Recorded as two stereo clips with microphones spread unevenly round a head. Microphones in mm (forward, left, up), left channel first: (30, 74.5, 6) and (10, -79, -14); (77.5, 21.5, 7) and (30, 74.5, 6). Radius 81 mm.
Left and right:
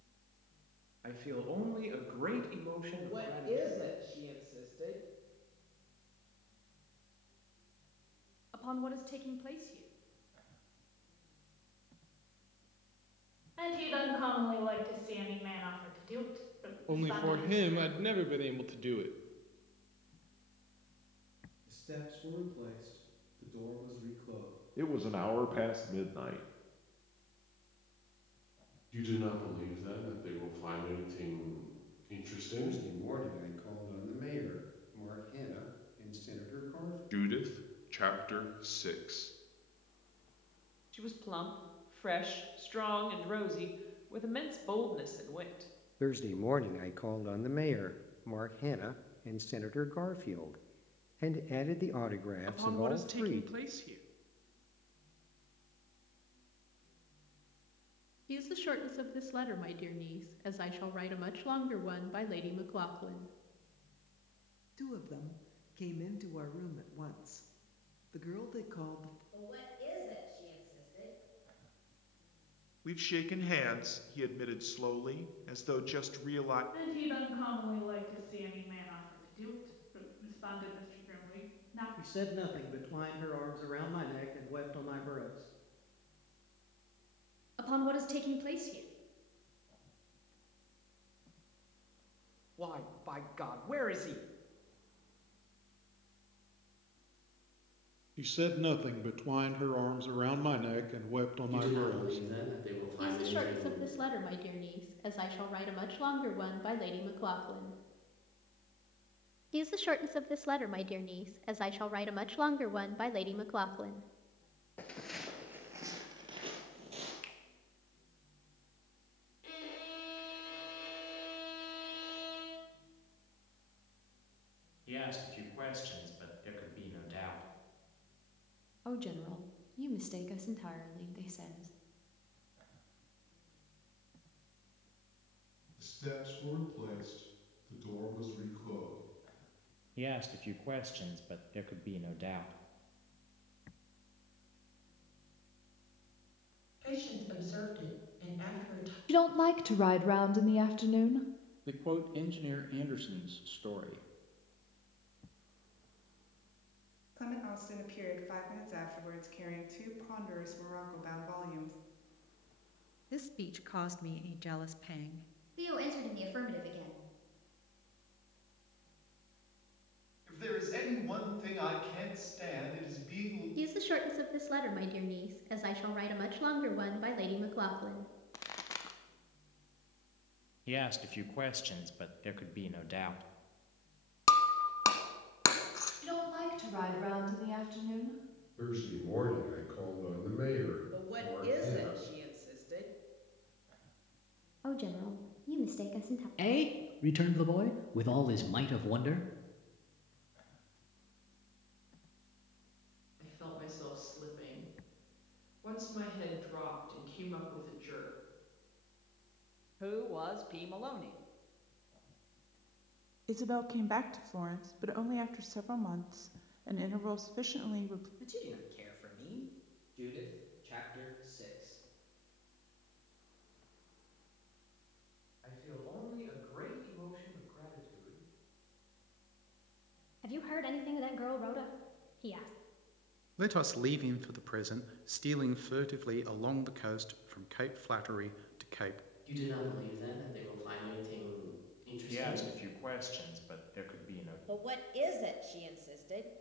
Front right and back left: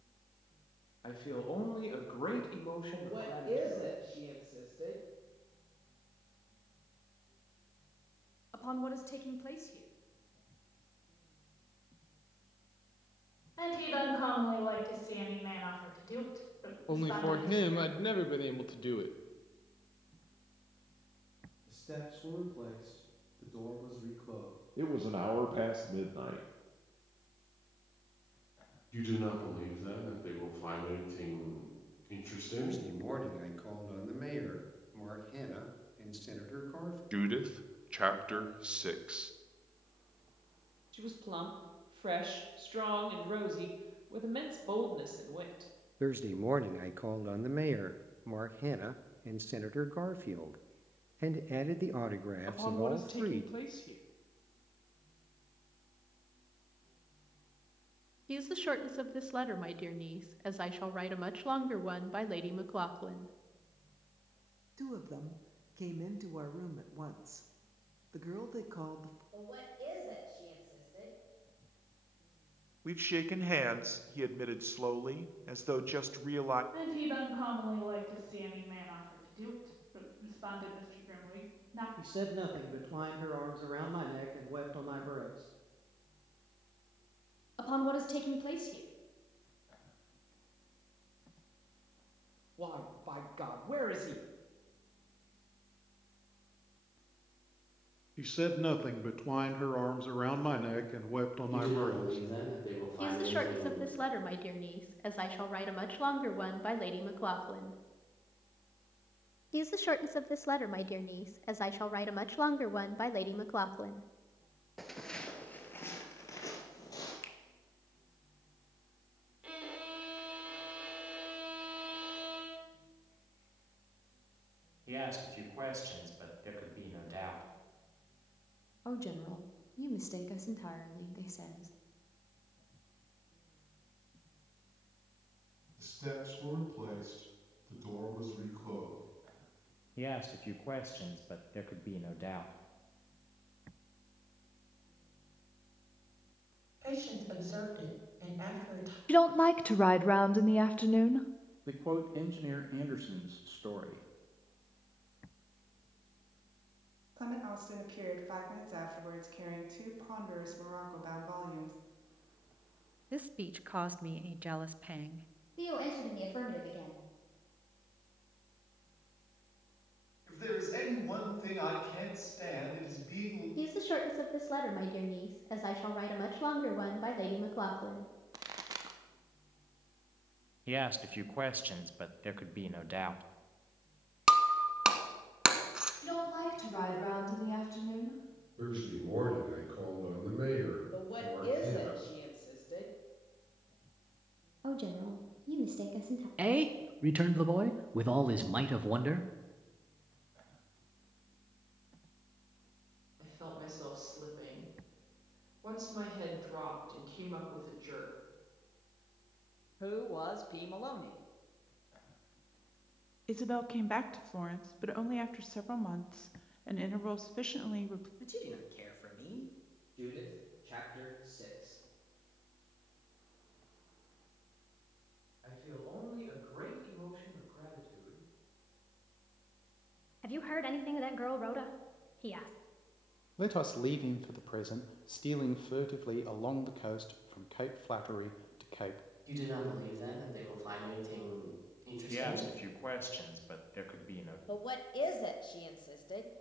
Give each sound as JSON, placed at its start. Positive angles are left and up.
{"t": 1.0, "sound": "a man speaking", "azimuth_deg": -65, "distance_m": 1.8}
{"t": 2.9, "sound": "a woman speaking", "azimuth_deg": -165, "distance_m": 1.3}
{"t": 8.5, "sound": "a woman speaking", "azimuth_deg": 5, "distance_m": 1.5}
{"t": 13.6, "sound": "a woman speaking", "azimuth_deg": -15, "distance_m": 5.5}
{"t": 16.9, "sound": "a man speaking", "azimuth_deg": -55, "distance_m": 0.9}
{"t": 21.7, "sound": "a man speaking", "azimuth_deg": -140, "distance_m": 1.5}
{"t": 24.8, "sound": "a man speaking", "azimuth_deg": 180, "distance_m": 0.7}
{"t": 28.9, "sound": "a man speaking", "azimuth_deg": 0, "distance_m": 4.0}
{"t": 32.6, "sound": "a man speaking", "azimuth_deg": 40, "distance_m": 3.0}
{"t": 37.1, "sound": "a man speaking", "azimuth_deg": 55, "distance_m": 1.4}
{"t": 40.9, "sound": "a woman speaking", "azimuth_deg": 165, "distance_m": 1.6}
{"t": 46.0, "sound": "a man speaking", "azimuth_deg": 160, "distance_m": 0.5}
{"t": 52.5, "sound": "a woman speaking", "azimuth_deg": -100, "distance_m": 0.9}
{"t": 58.3, "sound": "a woman speaking", "azimuth_deg": 55, "distance_m": 0.9}
{"t": 64.8, "sound": "a woman speaking", "azimuth_deg": 105, "distance_m": 0.8}
{"t": 69.3, "sound": "a woman speaking", "azimuth_deg": 105, "distance_m": 4.0}
{"t": 72.8, "sound": "a man speaking", "azimuth_deg": 75, "distance_m": 1.0}
{"t": 76.7, "sound": "a woman speaking", "azimuth_deg": 100, "distance_m": 2.5}
{"t": 82.0, "sound": "a man speaking", "azimuth_deg": 125, "distance_m": 1.1}
{"t": 87.6, "sound": "a woman speaking", "azimuth_deg": -65, "distance_m": 1.6}
{"t": 92.6, "sound": "a man speaking", "azimuth_deg": 175, "distance_m": 1.3}
{"t": 98.2, "sound": "a man speaking", "azimuth_deg": -125, "distance_m": 0.6}
{"t": 101.5, "sound": "a man speaking", "azimuth_deg": -110, "distance_m": 3.5}
{"t": 103.0, "sound": "a woman speaking", "azimuth_deg": 20, "distance_m": 1.9}
{"t": 109.5, "sound": "a woman speaking", "azimuth_deg": -25, "distance_m": 0.6}
{"t": 114.8, "sound": "footsteps", "azimuth_deg": 40, "distance_m": 1.2}
{"t": 117.2, "sound": "a finger snap", "azimuth_deg": 5, "distance_m": 1.3}
{"t": 119.4, "sound": "a violin", "azimuth_deg": 60, "distance_m": 1.6}
{"t": 124.9, "sound": "a man speaking", "azimuth_deg": 90, "distance_m": 3.5}
{"t": 128.8, "sound": "a woman speaking", "azimuth_deg": -5, "distance_m": 1.6}
{"t": 135.8, "sound": "a man speaking", "azimuth_deg": 95, "distance_m": 6.0}
{"t": 140.0, "sound": "a man speaking", "azimuth_deg": -100, "distance_m": 0.5}
{"t": 146.8, "sound": "a woman speaking", "azimuth_deg": 85, "distance_m": 6.5}
{"t": 149.1, "sound": "a woman speaking", "azimuth_deg": 25, "distance_m": 0.5}
{"t": 151.7, "sound": "a man speaking", "azimuth_deg": -160, "distance_m": 0.8}
{"t": 157.2, "sound": "a woman speaking", "azimuth_deg": 125, "distance_m": 2.5}
{"t": 163.1, "sound": "a woman speaking", "azimuth_deg": 65, "distance_m": 0.8}
{"t": 165.6, "sound": "a woman speaking", "azimuth_deg": -100, "distance_m": 2.0}
{"t": 170.3, "sound": "a man speaking", "azimuth_deg": -5, "distance_m": 6.0}
{"t": 173.6, "sound": "a woman speaking", "azimuth_deg": -105, "distance_m": 1.0}
{"t": 178.3, "sound": "a pop", "azimuth_deg": 155, "distance_m": 0.7}
{"t": 180.7, "sound": "a man speaking", "azimuth_deg": 85, "distance_m": 0.7}
{"t": 184.3, "sound": "breaking glass", "azimuth_deg": 65, "distance_m": 1.2}
{"t": 186.0, "sound": "a woman speaking", "azimuth_deg": -10, "distance_m": 6.0}
{"t": 188.6, "sound": "a man speaking", "azimuth_deg": 155, "distance_m": 5.0}
{"t": 190.9, "sound": "a woman speaking", "azimuth_deg": -75, "distance_m": 2.0}
{"t": 194.6, "sound": "a woman speaking", "azimuth_deg": 165, "distance_m": 1.3}
{"t": 196.4, "sound": "a man speaking", "azimuth_deg": 75, "distance_m": 0.7}
{"t": 203.2, "sound": "a woman speaking", "azimuth_deg": 105, "distance_m": 3.5}
{"t": 209.8, "sound": "a man speaking", "azimuth_deg": -15, "distance_m": 1.2}
{"t": 213.3, "sound": "a woman speaking", "azimuth_deg": -120, "distance_m": 0.5}
{"t": 218.2, "sound": "a man speaking", "azimuth_deg": 5, "distance_m": 2.5}
{"t": 220.0, "sound": "a man speaking", "azimuth_deg": -165, "distance_m": 2.5}
{"t": 225.4, "sound": "a man speaking", "azimuth_deg": 150, "distance_m": 4.5}
{"t": 230.2, "sound": "a woman speaking", "azimuth_deg": 20, "distance_m": 1.2}
{"t": 233.4, "sound": "a man speaking", "azimuth_deg": -100, "distance_m": 0.6}
{"t": 239.3, "sound": "a man speaking", "azimuth_deg": 90, "distance_m": 5.5}
{"t": 242.1, "sound": "a man speaking", "azimuth_deg": 10, "distance_m": 2.0}
{"t": 244.5, "sound": "a woman speaking", "azimuth_deg": -55, "distance_m": 1.3}